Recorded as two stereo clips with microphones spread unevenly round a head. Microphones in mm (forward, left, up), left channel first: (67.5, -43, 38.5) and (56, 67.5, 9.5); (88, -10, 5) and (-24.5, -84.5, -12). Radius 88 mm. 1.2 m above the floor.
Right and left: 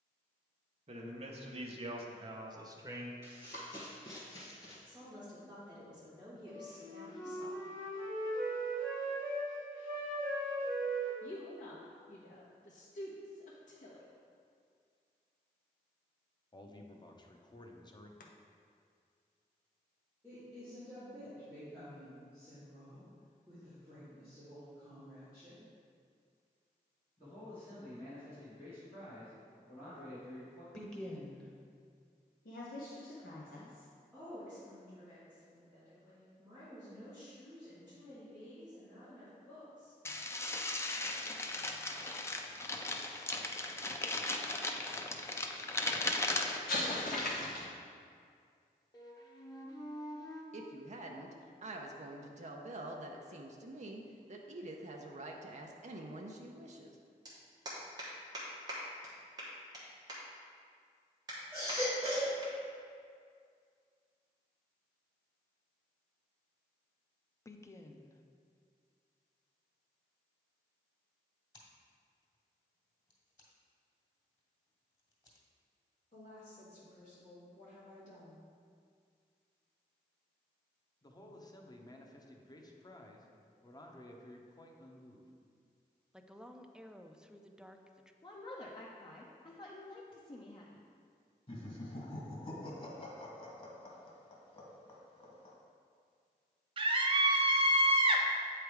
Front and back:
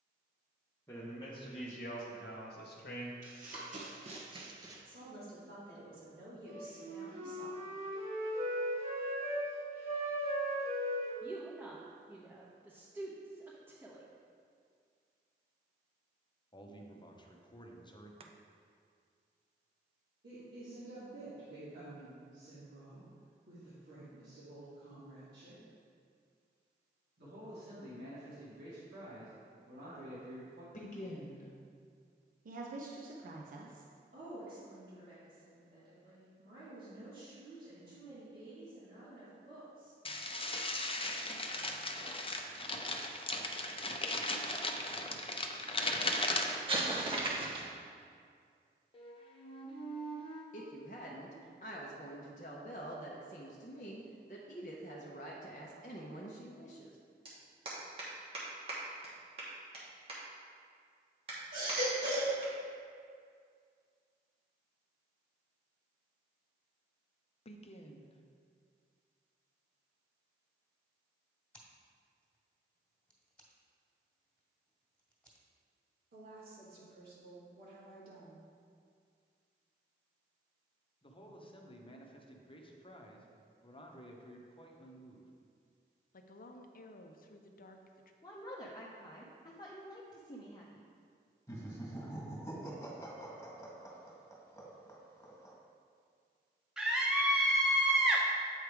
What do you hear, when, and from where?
0.9 s a man speaking: 115° left, 1.0 m; by 3.1 s 35° left, 1.0 m
3.2 s running footsteps: 140° right, 2 m; by 4.8 s 85° right, 1.4 m
4.8 s a woman speaking: 175° left, 2 m
6.5 s a flute: 130° right, 2.5 m
11.2 s a woman speaking: 70° right, 1.2 m
16.5 s a man speaking: 25° right, 0.8 m
18.2 s chopping: 105° right, 0.6 m
20.2 s a woman speaking: straight behind, 1.6 m
27.2 s a man speaking: 150° right, 2 m
30.7 s a woman speaking: 5° right, 1.1 m
32.5 s a woman speaking: 120° right, 0.7 m
34.1 s a woman speaking: 175° left, 2.5 m
40.0 s dishes clattering: 20° right, 0.6 m
46.7 s an explosion: 100° right, 1.0 m
48.9 s a flute: 20° right, 0.9 m
50.5 s a woman speaking: 90° left, 0.5 m
57.2 s a clap: 155° left, 1.0 m
61.5 s a baby crying: 175° right, 2.5 m
67.5 s a woman speaking: 10° right, 0.6 m
71.5 s scissors: 40° right, 1.9 m
76.1 s a woman speaking: 135° right, 2.5 m
81.0 s a man speaking: 20° right, 0.9 m
86.1 s a woman speaking: 20° left, 0.5 m
88.2 s a woman speaking: 30° right, 0.7 m
91.5 s laughter: 40° right, 1.9 m
96.8 s a scream: 130° left, 0.5 m